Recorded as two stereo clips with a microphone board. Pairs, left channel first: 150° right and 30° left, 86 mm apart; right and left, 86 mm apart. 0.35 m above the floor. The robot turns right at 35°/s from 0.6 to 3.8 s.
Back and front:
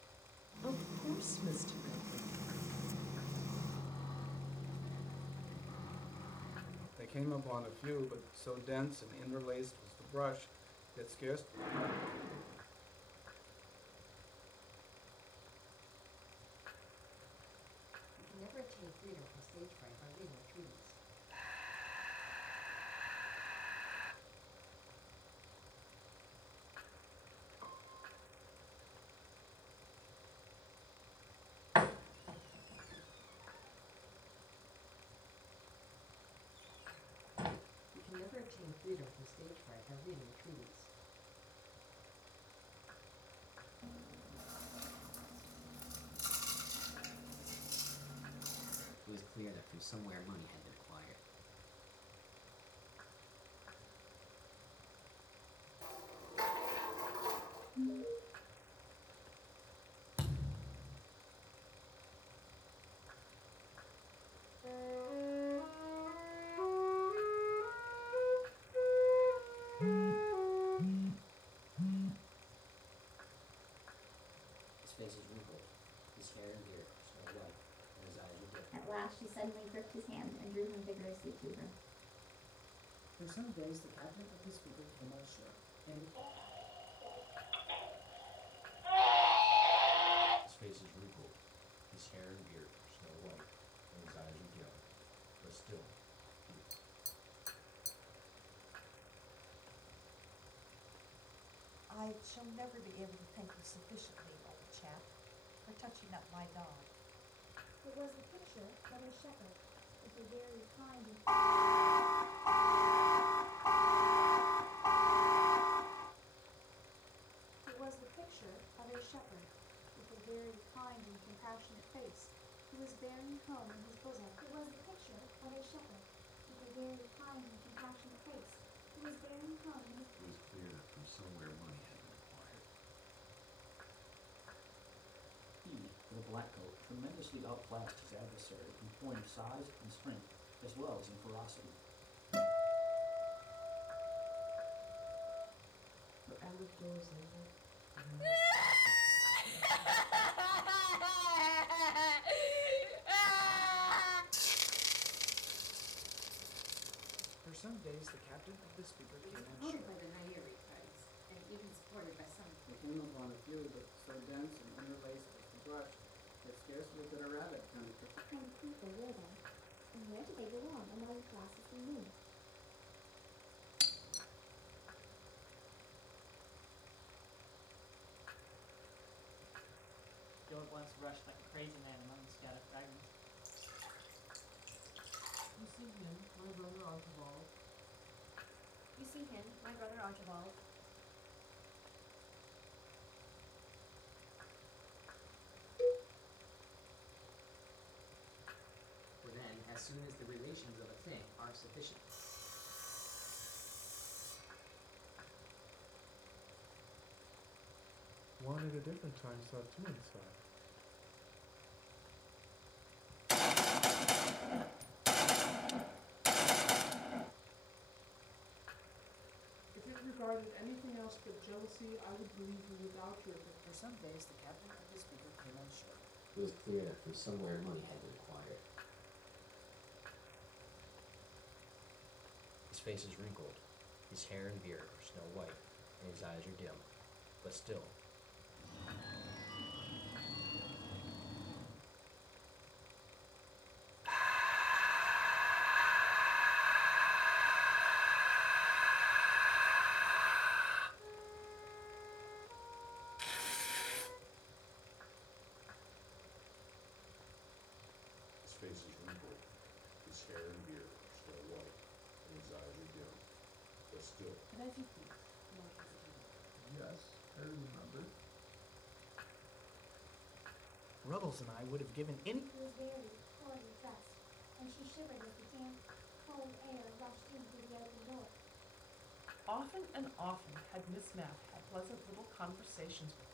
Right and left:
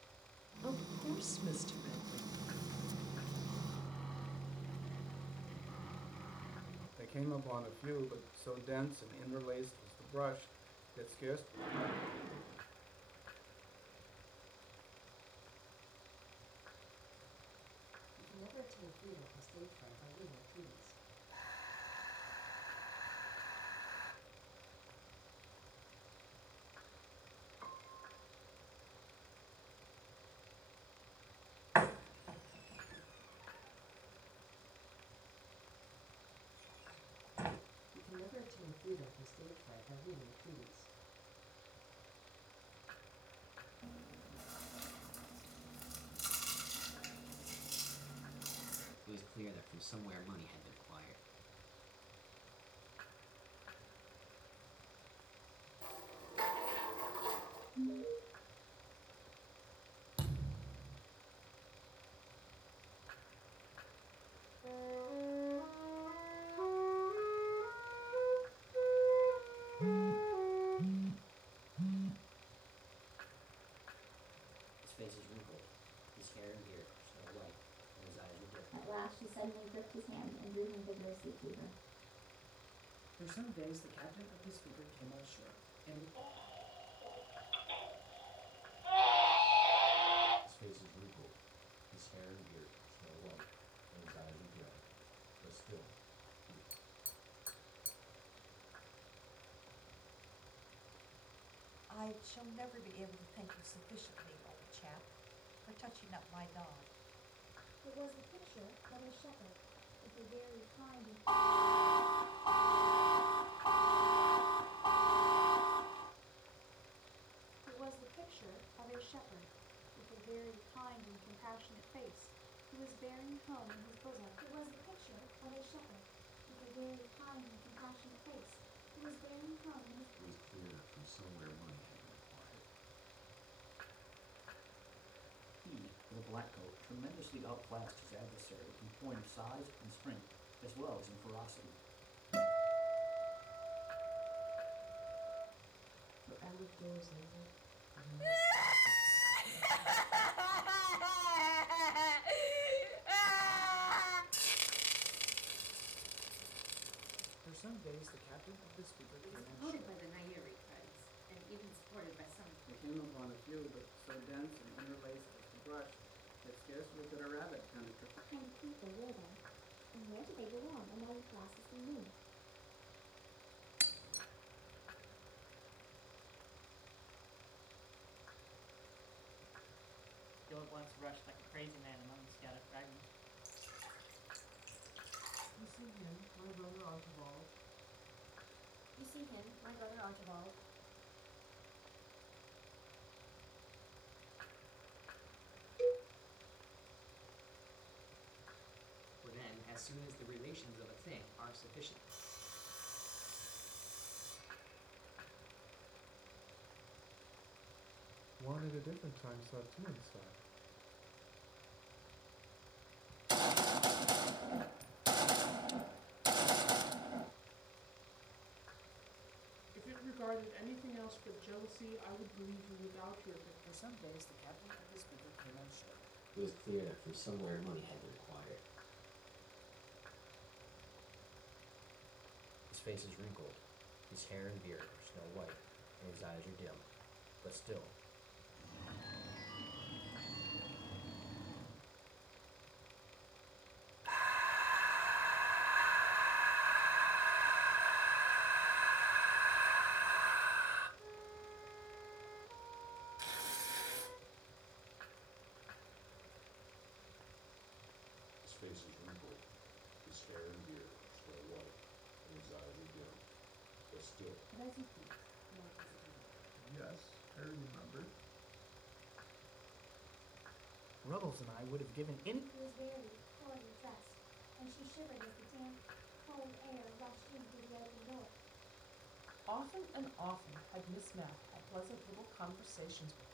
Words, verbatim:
Of course, Mister Bentley. They came upon a few, but so dense and interlaced was the brush that scarce never take freedom from stage fright by little trees. You can never attain freedom from stage fright by little trees. It was clear that from somewhere money had been acquired. His face is wrinkled, his hair and beard snow white, and his eyes are different. At last she suddenly gripped his hand and drew him vigorously to her. For some days the cabinet of the speaker came on shore, and his face is wrinkled, his hair and beard snow white, and his eyes are dim, but still. I shall never be able to thank you sufficiently, old chap, for touching up my dog. It was the picture of a shepherd with a very kind and... It was the picture of a shepherd with a very kind and compassionate face who was bearing home in his bosom. It was the picture of a shepherd with a very kind and compassionate face who was bearing home in his bosom. It was clear that from somewhere money had been acquired. He, the black coat, tremendously outclassed his adversary in point of size and strength, as well as in ferocity. Forever goes over. For some days, the captain of the speaker came on shore. Supported by the Nairi parties, and even supported by some. They came upon a few, but so dense and interlaced with the brush that scarcely could a rabbit penetrate. What kind of people were they? And where did they belong among the classes we knew? Joe at once rushed like a crazy man among the scattered fragments. You see him, my brother Archibald. You see him, my brother Archibald. For then, as soon as the relations of a thing are sufficient. One at a different time saw two inside. If it regarded anything else but jealousy, I would believe you without your victim. For some days, the captain of the speaker came on shore. It was clear that from somewhere money had been acquired. His face is wrinkled, his hair and beard are snow white, and his eyes are dim, but still. His face is wrinkled, his hair and beard are snow white, and his eyes are dim, but still. But as you think, yes, I remember. Ruggles and I would have given any... She was very poorly dressed, and she shivered as the damp, cold air rushed in through the open door. Often and often had Miss Mapp had pleasant little conversations with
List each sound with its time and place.
0.6 s a woman speaking: 150° left, 1.2 m; by 2.2 s 155° right, 1.2 m
2.3 s a microwave: 130° left, 1.8 m; by 6.9 s 175° right, 1.8 m
7.0 s a man speaking: 140° left, 1.3 m
11.5 s a whoosh: 70° left, 4.5 m
18.2 s a man speaking: 135° left, 3.5 m
21.3 s breathing: 45° right, 1.2 m
27.6 s a piano: 25° left, 1.3 m
31.8 s a door slam: 35° left, 1.2 m
37.9 s a man speaking: 140° left, 2.5 m
43.8 s chewing: 5° left, 1.1 m
49.1 s a man speaking: 170° left, 3 m
55.8 s a rattle: 70° left, 6.5 m
57.8 s an alarm: 135° left, 4.5 m
60.2 s a thud: 95° left, 2.5 m
64.6 s a flute: 135° left, 4.5 m
69.8 s a phone buzzing: 165° left, 1.3 m
74.8 s a man speaking: 160° right, 4 m
78.7 s a woman speaking: 125° left, 3 m
83.2 s a man speaking: 170° left, 5.5 m
86.2 s a baby crying: 70° left, 5 m
90.5 s a man speaking: 125° left, 1.9 m
96.7 s tapping: 30° left, 0.8 m
101.9 s a woman speaking: 10° right, 1.8 m
107.8 s a woman speaking: 70° left, 5.5 m
111.3 s a buzzer: 105° right, 1.7 m
117.7 s a woman speaking: 165° left, 3 m
124.4 s a woman speaking: 60° left, 3 m
130.2 s a man speaking: 145° left, 3.5 m
135.7 s a man speaking: 35° left, 3 m
142.3 s a guitar: 55° left, 6 m
146.2 s a woman speaking: 140° left, 3.5 m
148.2 s crying: 140° right, 0.8 m
154.3 s frying: 145° right, 0.6 m
157.4 s a man speaking: 90° right, 1.0 m
159.2 s a woman speaking: 165° left, 6 m
162.7 s a man speaking: 165° right, 3.5 m
168.2 s a woman speaking: 75° left, 6 m
173.8 s breaking glass: 30° left, 0.5 m
180.5 s a man speaking: 160° right, 3 m
183.4 s dripping: 55° left, 3.5 m
185.6 s a woman speaking: 130° right, 3 m
189.0 s a woman speaking: 80° left, 2 m
195.8 s a cowbell: straight behind, 1.8 m
199.2 s a man speaking: straight behind, 4 m
202.1 s sawing: 20° left, 1.5 m
208.4 s a man speaking: 60° left, 0.8 m
213.1 s a gunshot: 115° left, 0.7 m
219.8 s a woman speaking: 170° left, 6 m
223.6 s a man speaking: 120° right, 1.5 m
226.3 s a man speaking: 65° left, 6 m
232.7 s a man speaking: 95° left, 1.3 m
238.5 s a phone ringing: 135° right, 1.6 m
244.1 s breathing: 85° left, 1.1 m
251.0 s a flute: 165° left, 1.4 m
253.2 s tearing paper: 130° left, 2.0 m
258.4 s a man speaking: 80° left, 5.5 m
264.5 s a woman speaking: 130° left, 2 m
266.6 s a man speaking: 10° left, 3.5 m
271.0 s a man speaking: 125° left, 1.0 m
272.5 s a woman speaking: 55° left, 3 m
279.5 s a woman speaking: 95° left, 1.8 m